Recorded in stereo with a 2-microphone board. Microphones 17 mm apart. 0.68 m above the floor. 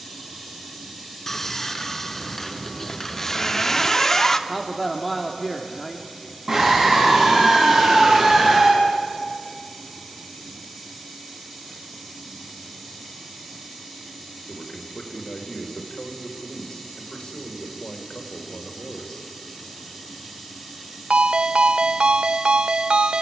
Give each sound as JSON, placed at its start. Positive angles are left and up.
{"t": 1.3, "sound": "sawing", "side_deg": 15, "distance_m": 1.3}
{"t": 2.9, "sound": "a squeak", "side_deg": 20, "distance_m": 1.0}
{"t": 4.5, "sound": "a man speaking", "side_deg": 5, "distance_m": 1.4}
{"t": 6.5, "sound": "a scream", "side_deg": -25, "distance_m": 6.0}
{"t": 14.5, "sound": "a man speaking", "side_deg": 60, "distance_m": 3.0}
{"t": 21.1, "sound": "a ringtone", "side_deg": -80, "distance_m": 0.7}